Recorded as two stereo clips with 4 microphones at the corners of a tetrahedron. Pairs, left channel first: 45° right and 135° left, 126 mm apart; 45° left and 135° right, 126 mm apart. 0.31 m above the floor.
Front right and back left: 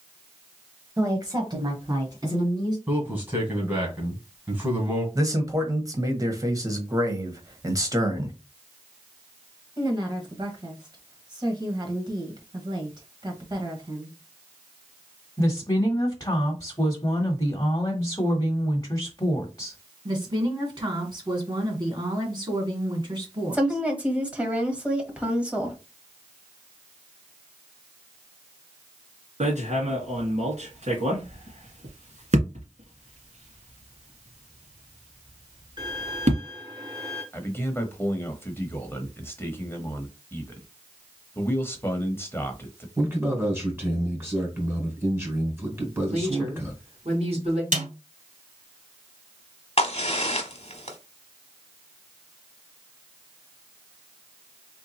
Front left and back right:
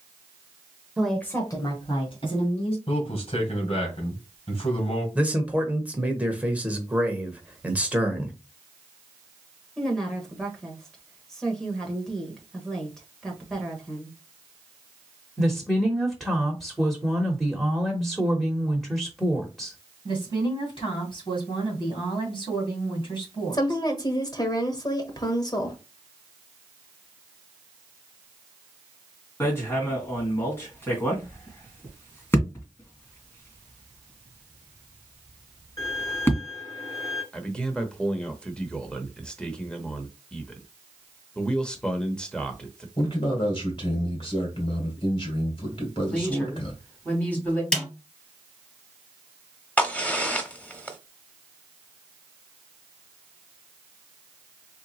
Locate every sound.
1.0 s a woman speaking: 145° left, 0.9 m; by 2.8 s 80° left, 2.5 m
2.9 s a man speaking: 65° left, 2.0 m
5.2 s a man speaking: 155° left, 1.0 m
9.8 s a woman speaking: 125° left, 1.4 m
15.4 s a woman speaking: 40° right, 1.1 m
20.1 s a woman speaking: 90° left, 2 m
23.5 s a woman speaking: 65° left, 1.1 m
29.4 s hammering: 115° left, 2 m
35.8 s a violin: 95° left, 2.0 m
37.3 s a man speaking: 25° right, 0.9 m
43.0 s a man speaking: 70° left, 2 m
46.1 s a woman speaking: 120° left, 2.5 m
47.7 s a snare drum: 125° left, 3 m
49.8 s a crack: 30° right, 1.0 m